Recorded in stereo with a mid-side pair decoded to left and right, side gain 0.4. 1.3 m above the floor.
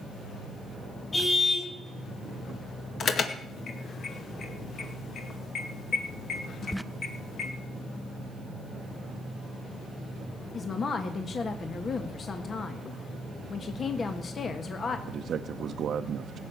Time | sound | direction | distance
1.1 | a car horn | 30° left | 5.5 m
3.0 | an alarm | 60° left | 2 m
6.7 | a squeak | straight ahead | 0.6 m
10.5 | a woman speaking | 45° left | 1.4 m
15.1 | a man speaking | 65° right | 0.8 m